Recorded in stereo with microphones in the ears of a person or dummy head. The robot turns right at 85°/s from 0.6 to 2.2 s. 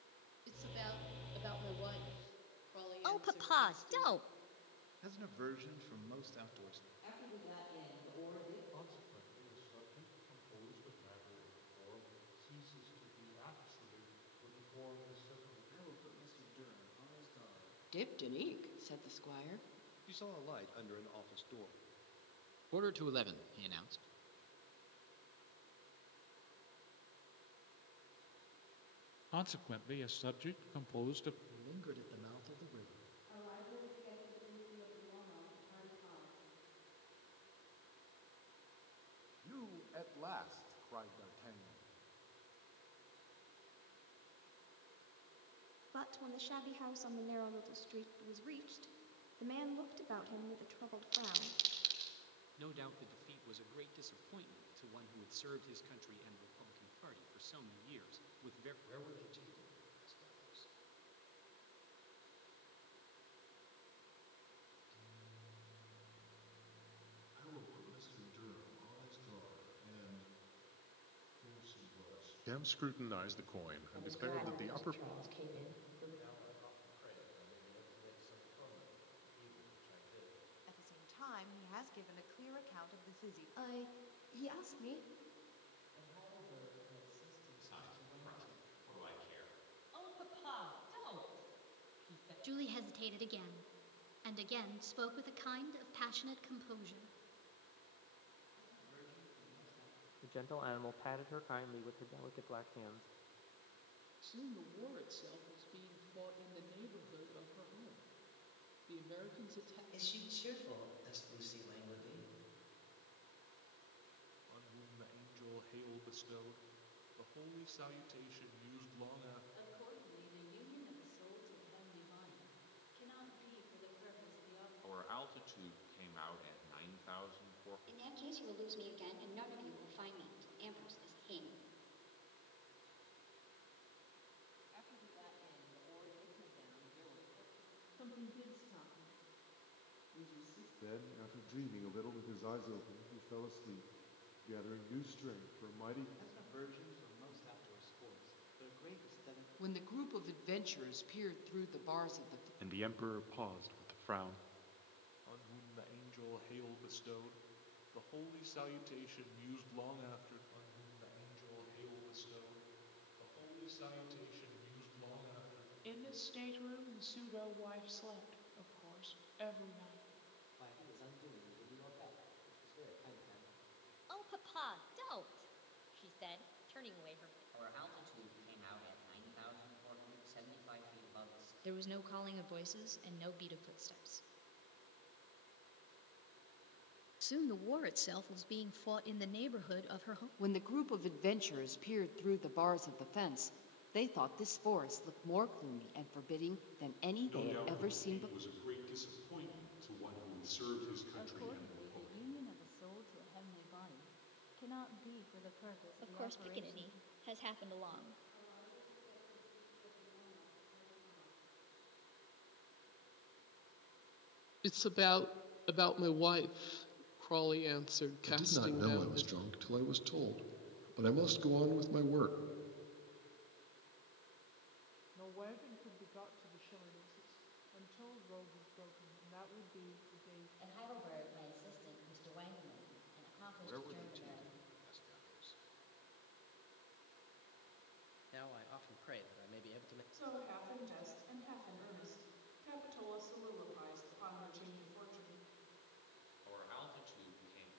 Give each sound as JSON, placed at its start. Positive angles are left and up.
{"t": 0.5, "sound": "a woman speaking", "azimuth_deg": -100, "distance_m": 2.5}
{"t": 3.0, "sound": "a woman speaking", "side_deg": 70, "distance_m": 0.5}
{"t": 5.0, "sound": "a man speaking", "side_deg": -65, "distance_m": 1.4}
{"t": 7.0, "sound": "a woman speaking", "side_deg": 65, "distance_m": 4.5}
{"t": 8.7, "sound": "a man speaking", "side_deg": 35, "distance_m": 4.0}
{"t": 15.7, "sound": "a man speaking", "side_deg": 35, "distance_m": 2.5}
{"t": 17.9, "sound": "a woman speaking", "side_deg": 55, "distance_m": 1.2}
{"t": 20.1, "sound": "a man speaking", "side_deg": 20, "distance_m": 1.2}
{"t": 22.7, "sound": "a man speaking", "side_deg": -75, "distance_m": 0.6}
{"t": 29.3, "sound": "a man speaking", "side_deg": 40, "distance_m": 0.6}
{"t": 31.5, "sound": "a man speaking", "side_deg": -85, "distance_m": 1.1}
{"t": 33.3, "sound": "a woman speaking", "side_deg": 50, "distance_m": 6.5}
{"t": 39.4, "sound": "a man speaking", "side_deg": -5, "distance_m": 1.7}
{"t": 45.9, "sound": "a woman speaking", "side_deg": -55, "distance_m": 1.7}
{"t": 51.1, "sound": "a pop", "side_deg": -35, "distance_m": 3.5}
{"t": 52.6, "sound": "a man speaking", "side_deg": -80, "distance_m": 1.1}
{"t": 58.8, "sound": "a man speaking", "side_deg": -5, "distance_m": 4.5}
{"t": 64.7, "sound": "a microwave", "side_deg": 20, "distance_m": 6.0}
{"t": 67.3, "sound": "a man speaking", "side_deg": -20, "distance_m": 6.5}
{"t": 72.5, "sound": "a man speaking", "side_deg": -25, "distance_m": 0.8}
{"t": 73.9, "sound": "a woman speaking", "side_deg": -60, "distance_m": 3.0}
{"t": 76.2, "sound": "a man speaking", "side_deg": 85, "distance_m": 6.0}
{"t": 80.7, "sound": "a woman speaking", "side_deg": 75, "distance_m": 1.2}
{"t": 83.6, "sound": "a woman speaking", "side_deg": 55, "distance_m": 1.9}
{"t": 85.9, "sound": "a woman speaking", "side_deg": -30, "distance_m": 4.5}
{"t": 87.6, "sound": "a man speaking", "side_deg": 75, "distance_m": 7.5}
{"t": 89.9, "sound": "a woman speaking", "side_deg": 15, "distance_m": 9.0}
{"t": 92.4, "sound": "a woman speaking", "side_deg": -55, "distance_m": 0.9}
{"t": 98.6, "sound": "a man speaking", "side_deg": 70, "distance_m": 10.0}
{"t": 100.2, "sound": "a man speaking", "side_deg": 35, "distance_m": 0.6}
{"t": 104.2, "sound": "a woman speaking", "side_deg": -35, "distance_m": 2.0}
{"t": 109.9, "sound": "a man speaking", "side_deg": 40, "distance_m": 6.0}
{"t": 114.5, "sound": "a man speaking", "side_deg": -60, "distance_m": 1.8}
{"t": 119.5, "sound": "a woman speaking", "side_deg": 55, "distance_m": 4.5}
{"t": 124.8, "sound": "a man speaking", "side_deg": 10, "distance_m": 1.9}
{"t": 127.9, "sound": "a woman speaking", "side_deg": -40, "distance_m": 3.5}
{"t": 134.7, "sound": "a woman speaking", "side_deg": 5, "distance_m": 8.5}
{"t": 138.0, "sound": "a woman speaking", "side_deg": 40, "distance_m": 2.0}
{"t": 140.8, "sound": "a man speaking", "side_deg": 40, "distance_m": 1.1}
{"t": 146.2, "sound": "a man speaking", "side_deg": 10, "distance_m": 3.5}
{"t": 149.6, "sound": "a woman speaking", "side_deg": 60, "distance_m": 1.6}
{"t": 152.6, "sound": "a man speaking", "side_deg": -20, "distance_m": 0.9}
{"t": 155.3, "sound": "a man speaking", "side_deg": 55, "distance_m": 1.4}
{"t": 160.5, "sound": "a man speaking", "side_deg": 60, "distance_m": 6.5}
{"t": 165.8, "sound": "a woman speaking", "side_deg": -5, "distance_m": 2.5}
{"t": 170.6, "sound": "a man speaking", "side_deg": 40, "distance_m": 3.0}
{"t": 174.1, "sound": "a woman speaking", "side_deg": 10, "distance_m": 1.4}
{"t": 177.5, "sound": "a man speaking", "side_deg": -45, "distance_m": 3.0}
{"t": 181.6, "sound": "a woman speaking", "side_deg": -55, "distance_m": 1.0}
{"t": 187.2, "sound": "a woman speaking", "side_deg": 55, "distance_m": 0.6}
{"t": 190.4, "sound": "a woman speaking", "side_deg": 55, "distance_m": 0.8}
{"t": 197.3, "sound": "a man speaking", "side_deg": 70, "distance_m": 4.5}
{"t": 201.2, "sound": "a woman speaking", "side_deg": 35, "distance_m": 1.4}
{"t": 206.0, "sound": "a woman speaking", "side_deg": -25, "distance_m": 0.6}
{"t": 208.3, "sound": "a woman speaking", "side_deg": 60, "distance_m": 6.0}
{"t": 214.6, "sound": "a woman speaking", "side_deg": 15, "distance_m": 0.6}
{"t": 218.3, "sound": "a man speaking", "side_deg": -80, "distance_m": 1.3}
{"t": 225.2, "sound": "a woman speaking", "side_deg": 15, "distance_m": 1.4}
{"t": 230.6, "sound": "a woman speaking", "side_deg": 0, "distance_m": 5.5}
{"t": 233.6, "sound": "a man speaking", "side_deg": 15, "distance_m": 2.0}
{"t": 238.3, "sound": "a man speaking", "side_deg": 45, "distance_m": 1.2}
{"t": 240.1, "sound": "a woman speaking", "side_deg": -50, "distance_m": 3.0}
{"t": 246.4, "sound": "a man speaking", "side_deg": 50, "distance_m": 4.5}